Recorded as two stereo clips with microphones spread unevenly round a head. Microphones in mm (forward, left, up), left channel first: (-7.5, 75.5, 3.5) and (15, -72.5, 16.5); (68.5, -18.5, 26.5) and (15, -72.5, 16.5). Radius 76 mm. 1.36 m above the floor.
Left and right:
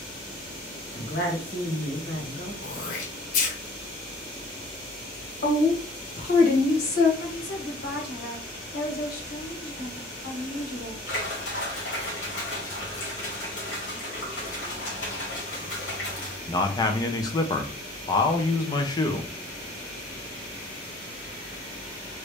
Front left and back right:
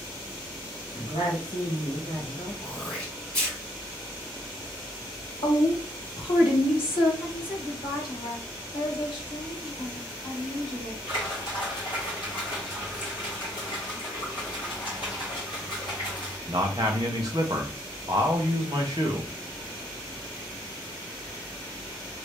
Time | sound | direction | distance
0.9 | a woman speaking | 80° left | 1.5 m
2.6 | throat clearing | 120° left | 0.8 m
5.4 | a woman speaking | 70° left | 1.4 m
7.2 | a woman speaking | 80° left | 1.4 m
11.1 | a splash | 100° left | 1.9 m
16.5 | a man speaking | 165° left | 0.6 m